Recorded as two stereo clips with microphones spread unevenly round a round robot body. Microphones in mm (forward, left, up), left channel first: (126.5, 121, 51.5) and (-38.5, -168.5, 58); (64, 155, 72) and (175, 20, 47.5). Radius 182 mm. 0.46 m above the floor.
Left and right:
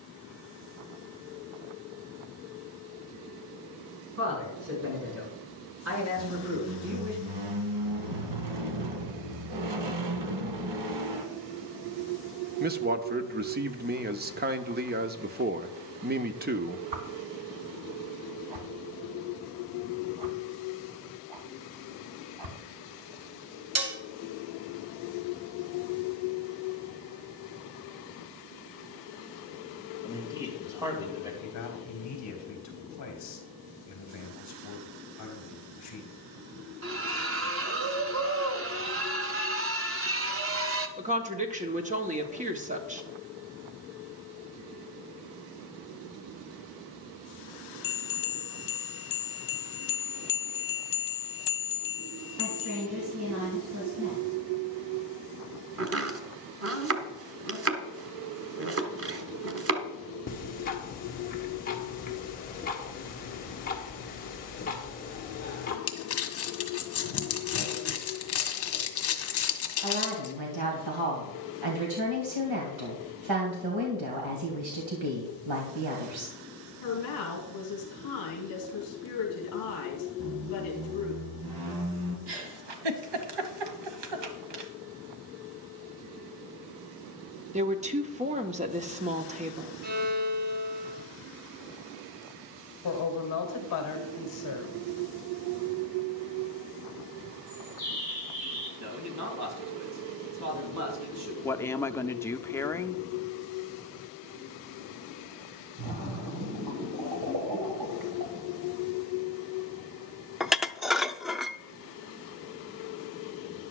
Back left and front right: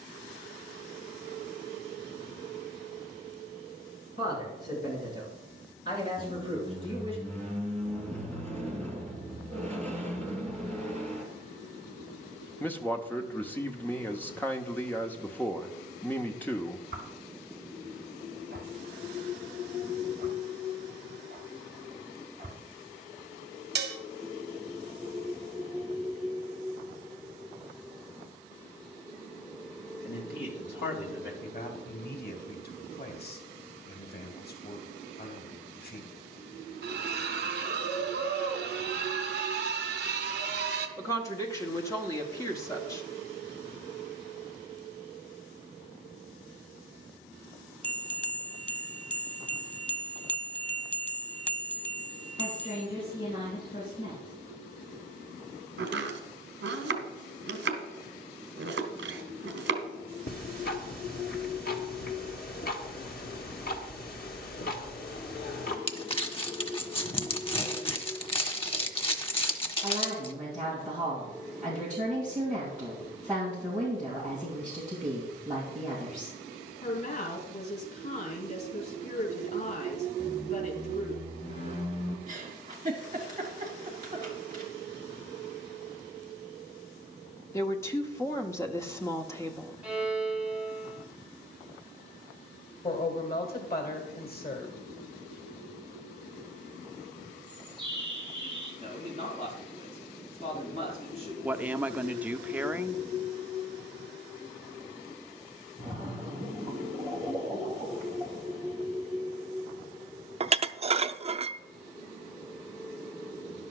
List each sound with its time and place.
4.2 s a man speaking: 175° right, 5 m; by 7.2 s 160° right, 6 m
6.2 s a squeak: 145° right, 1.2 m
12.6 s a man speaking: 145° right, 0.8 m
16.9 s a whoosh: 110° right, 1.8 m
23.8 s dishes clattering: 75° right, 2 m
30.0 s a man speaking: 160° left, 3 m
31.4 s a man speaking: 100° left, 2.5 m
36.8 s a splash: 65° right, 1.1 m
41.0 s a woman speaking: 160° right, 1.4 m
47.8 s a bell: 45° left, 0.9 m
52.4 s a woman speaking: 175° right, 3.5 m
55.8 s chopping: 70° right, 1.5 m
60.3 s ticking: 115° left, 1.7 m
65.9 s crumpling: 75° left, 1.7 m
69.8 s a woman speaking: 140° right, 2.5 m
76.8 s a woman speaking: 95° left, 4 m
80.2 s a squeak: 160° right, 1.8 m
82.3 s a giggle: 125° right, 1.5 m
87.5 s a woman speaking: 160° right, 1.0 m
89.8 s a violin: 110° right, 1.0 m
92.8 s a woman speaking: 100° left, 2 m
97.5 s a bird: 165° right, 6.5 m
98.8 s a man speaking: 160° right, 3.5 m
101.4 s a woman speaking: 5° right, 0.7 m
105.8 s a splash: 145° right, 2.5 m
110.4 s dishes clattering: 30° right, 0.6 m